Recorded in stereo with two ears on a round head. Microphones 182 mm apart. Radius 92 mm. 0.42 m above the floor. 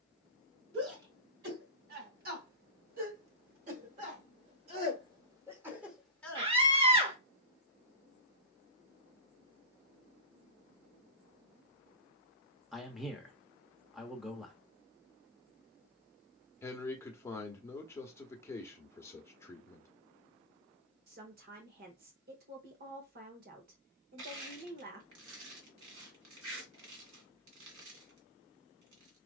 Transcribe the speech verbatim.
I am here. I will go live. Henry could find no justification for such treatment. Some time hence, it will be all found out, and then we may laugh.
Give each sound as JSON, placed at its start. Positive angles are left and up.
{"t": 0.7, "sound": "a shout", "side_deg": -60, "distance_m": 3.5}
{"t": 6.3, "sound": "a scream", "side_deg": -25, "distance_m": 0.9}
{"t": 12.7, "sound": "a man speaking", "side_deg": 0, "distance_m": 0.8}
{"t": 16.6, "sound": "a man speaking", "side_deg": 15, "distance_m": 0.9}
{"t": 21.1, "sound": "a woman speaking", "side_deg": -50, "distance_m": 1.1}
{"t": 24.2, "sound": "crushing", "side_deg": -75, "distance_m": 1.8}